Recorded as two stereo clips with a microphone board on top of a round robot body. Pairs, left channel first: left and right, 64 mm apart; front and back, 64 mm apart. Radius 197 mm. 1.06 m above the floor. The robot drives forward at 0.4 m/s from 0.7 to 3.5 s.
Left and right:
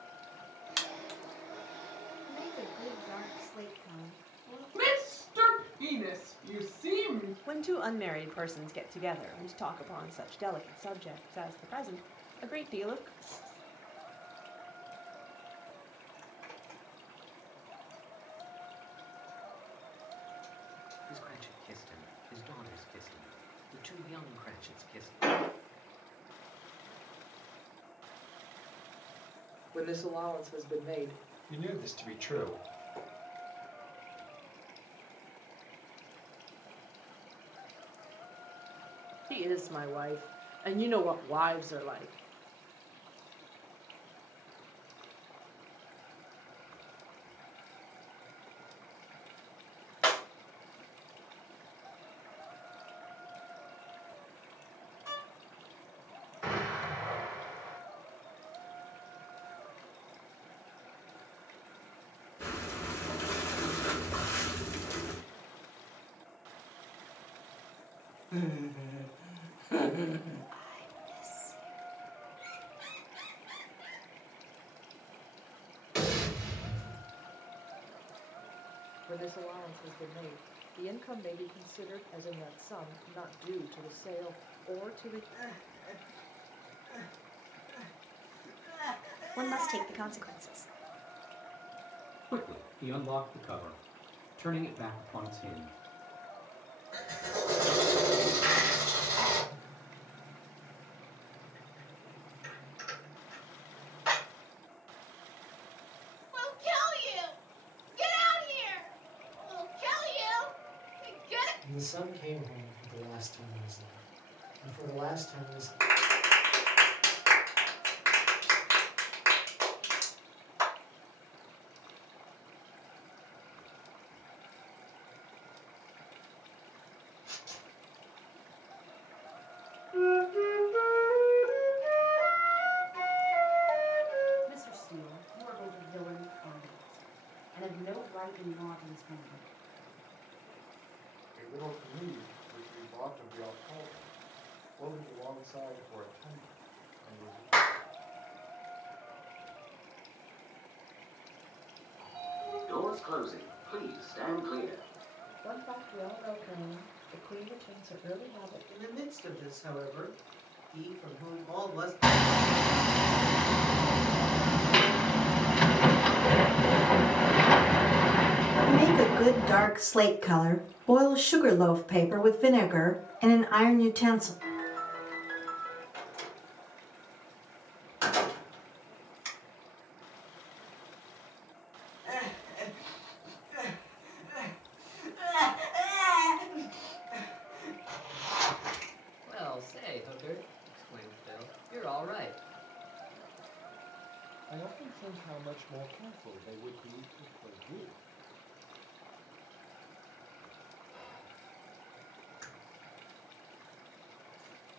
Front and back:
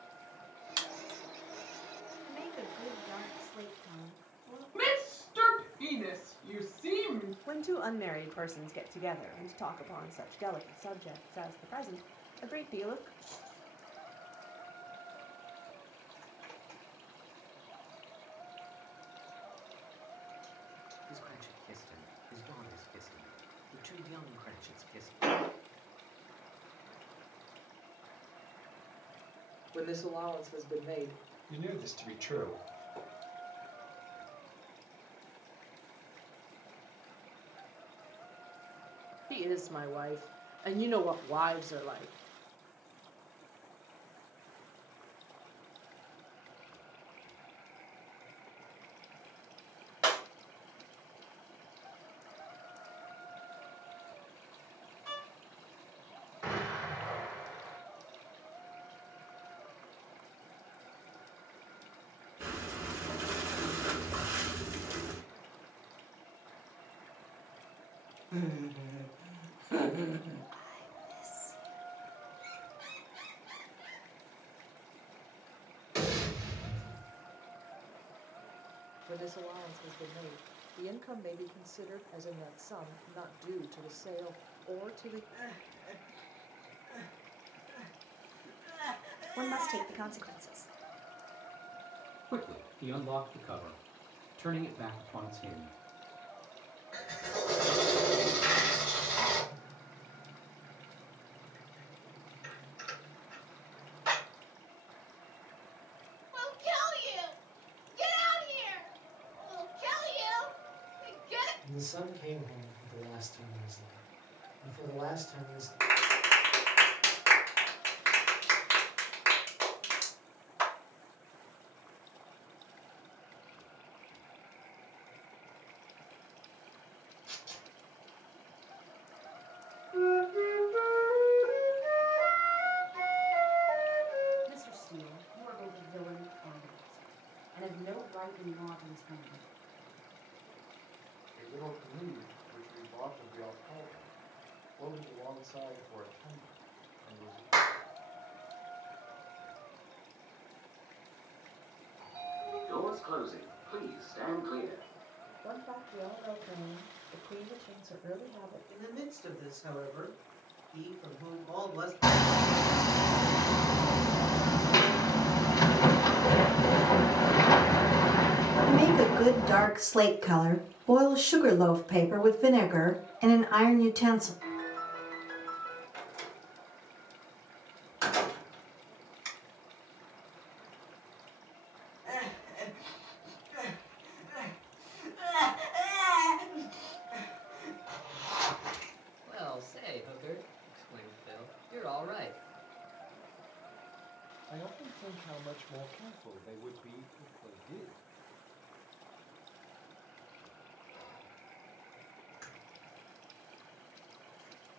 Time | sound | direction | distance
0.8 | a crack | straight behind | 0.6 m
2.3 | a woman speaking | 90° left | 0.5 m
4.8 | a shout | 85° right | 0.8 m
7.5 | a woman speaking | 15° left | 0.6 m
13.2 | a dropped coin | 120° right | 1.7 m
16.1 | a zipper | 165° right | 1.7 m
21.1 | a man speaking | 160° left | 0.7 m
25.2 | an explosion | 140° left | 0.8 m
29.7 | a woman speaking | 160° right | 0.9 m
31.5 | a man speaking | 160° left | 1.0 m
33.0 | a splash | 135° right | 1.4 m
39.3 | a woman speaking | 145° right | 0.5 m
50.0 | breaking glass | 160° left | 0.8 m
55.0 | a violin | 140° right | 2.0 m
56.4 | an explosion | straight behind | 2.5 m
62.4 | breathing | 140° left | 1.2 m
68.3 | laughter | 135° left | 0.9 m
70.5 | whispering | 170° left | 2.5 m
72.4 | a squeak | 170° right | 1.3 m
76.0 | an explosion | 170° right | 1.8 m
79.1 | a woman speaking | 150° left | 0.5 m
85.3 | crying | 140° left | 1.3 m
89.4 | a woman speaking | 175° left | 0.8 m
92.3 | a man speaking | 140° left | 1.1 m
96.9 | a drill | 115° right | 1.6 m
98.4 | a dropped coin | 130° right | 1.3 m
104.0 | a clap | 170° right | 2.0 m
106.3 | a shout | 160° left | 1.6 m
111.6 | a man speaking | 170° right | 2.5 m
115.8 | a clap | 135° right | 1.1 m
120.6 | a clap | 125° right | 1.4 m
127.3 | tearing paper | 125° right | 1.4 m
129.9 | a flute | 150° left | 2.0 m
134.5 | a woman speaking | 140° left | 0.6 m
141.4 | a man speaking | 155° right | 1.4 m
147.5 | a clap | 160° left | 0.8 m
152.0 | a sliding door | straight behind | 0.6 m
155.4 | a woman speaking | 150° left | 0.6 m
158.7 | a man speaking | 175° right | 2 m
162.0 | hammering | 15° left | 0.6 m
168.7 | a woman speaking | 155° left | 1.2 m
174.4 | a piano | 175° right | 1.3 m
175.9 | a door slam | 145° right | 1.7 m
182.1 | crying | 140° right | 1.9 m
187.9 | a zipper | straight behind | 2.5 m
189.3 | a man speaking | 155° left | 1.0 m
194.5 | a man speaking | 80° right | 0.5 m
200.9 | whispering | 15° left | 0.6 m
202.4 | a crack | 135° right | 0.7 m